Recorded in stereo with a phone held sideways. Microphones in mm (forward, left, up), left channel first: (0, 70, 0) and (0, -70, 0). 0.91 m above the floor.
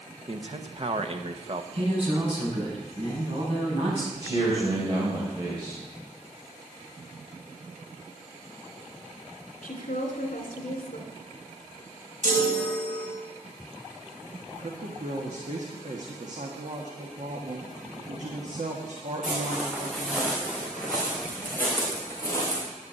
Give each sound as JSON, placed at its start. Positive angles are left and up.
{"t": 0.3, "sound": "a man speaking", "side_deg": -45, "distance_m": 1.1}
{"t": 1.7, "sound": "a man speaking", "side_deg": -45, "distance_m": 6.5}
{"t": 4.1, "sound": "a man speaking", "side_deg": -25, "distance_m": 3.5}
{"t": 9.6, "sound": "a woman speaking", "side_deg": 70, "distance_m": 2.5}
{"t": 12.2, "sound": "a chime", "side_deg": -70, "distance_m": 3.5}
{"t": 14.6, "sound": "a woman speaking", "side_deg": -60, "distance_m": 1.5}
{"t": 19.2, "sound": "footsteps", "side_deg": -5, "distance_m": 5.5}